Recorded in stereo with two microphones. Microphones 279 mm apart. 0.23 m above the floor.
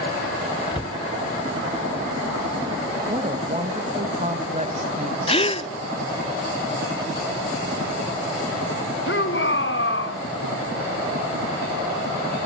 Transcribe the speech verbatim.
What a wonderful, complex piece.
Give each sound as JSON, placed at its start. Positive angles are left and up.
{"t": 0.7, "sound": "a cupboard door", "side_deg": 20, "distance_m": 0.7}
{"t": 3.1, "sound": "a woman speaking", "side_deg": -25, "distance_m": 1.7}
{"t": 5.3, "sound": "a gasp", "side_deg": 20, "distance_m": 0.7}
{"t": 9.1, "sound": "a shout", "side_deg": 45, "distance_m": 2.5}